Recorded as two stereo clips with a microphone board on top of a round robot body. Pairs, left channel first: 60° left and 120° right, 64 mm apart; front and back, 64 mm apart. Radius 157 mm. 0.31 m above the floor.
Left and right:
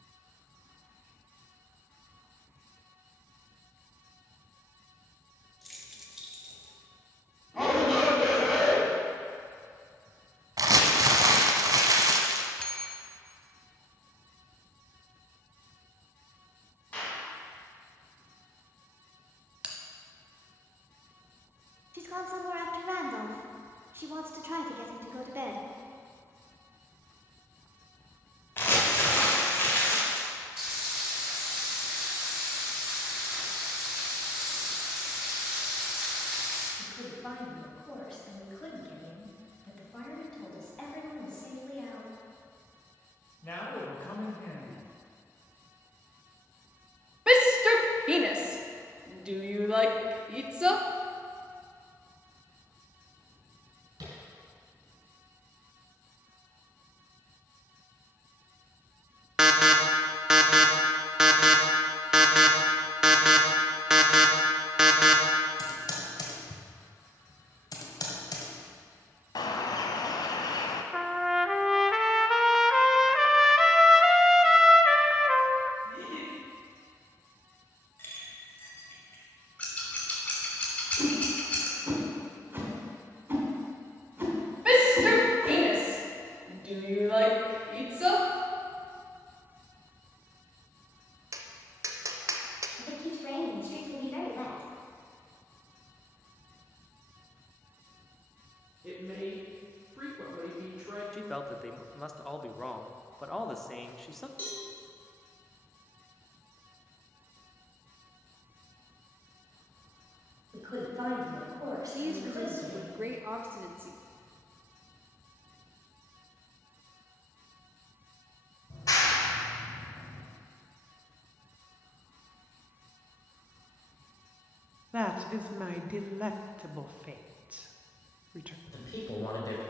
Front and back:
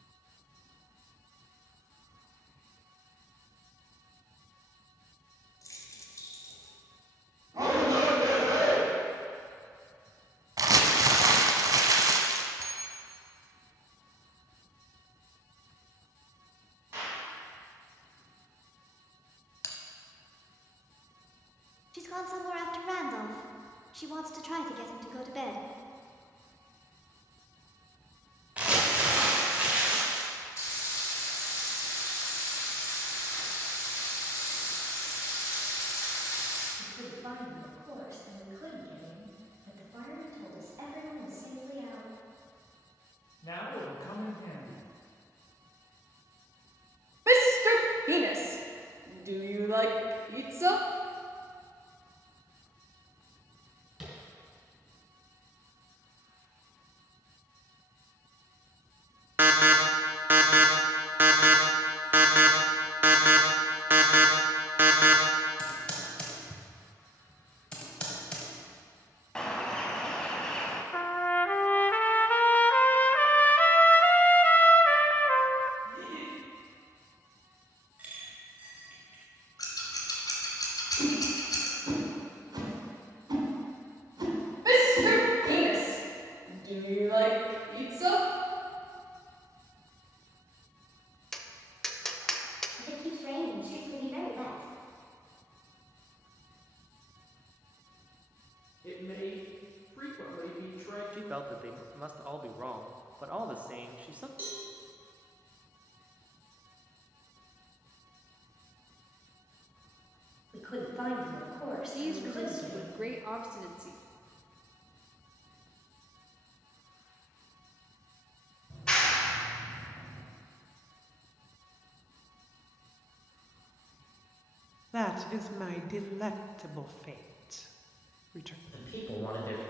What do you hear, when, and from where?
5.6 s keys jangling: 25° right, 1.2 m; by 6.8 s 45° right, 1.6 m
7.5 s a shout: 150° left, 3.5 m
10.6 s crumpling: 150° right, 0.8 m
12.6 s a bell: 140° left, 0.7 m
16.9 s a clap: 130° left, 4 m
19.6 s a bell: 45° right, 0.9 m
21.9 s a woman speaking: 90° right, 1.6 m
28.6 s crumpling: 115° left, 2 m
30.6 s frying: 40° right, 4 m
36.8 s a woman speaking: 140° left, 3.5 m
43.4 s a man speaking: straight ahead, 2 m
47.3 s a shout: 170° left, 1.2 m
54.0 s tapping: 100° right, 3.5 m
59.4 s an alarm: 170° left, 1.3 m
65.6 s typing on a keyboard: 75° left, 1.9 m
69.3 s a bird: 80° left, 0.6 m
70.9 s a trumpet: 35° right, 0.7 m
75.8 s a giggle: 125° left, 4 m
78.0 s a clink: 115° left, 2 m
79.6 s scissors: 10° right, 3 m
81.0 s a whoosh: straight behind, 2.5 m
84.7 s a shout: 165° left, 2.5 m
91.3 s tapping: 85° right, 0.9 m
92.8 s a woman speaking: 115° left, 3.5 m
98.8 s a woman speaking: 50° right, 1.9 m
101.1 s a man speaking: 140° left, 1.0 m
104.4 s a cowbell: 120° left, 3 m
110.5 s a woman speaking: 95° right, 3.5 m
111.9 s a woman speaking: 120° right, 0.9 m
118.7 s a clap: 75° left, 1.8 m
124.9 s a woman speaking: 95° right, 0.9 m
128.7 s a man speaking: 45° left, 2.5 m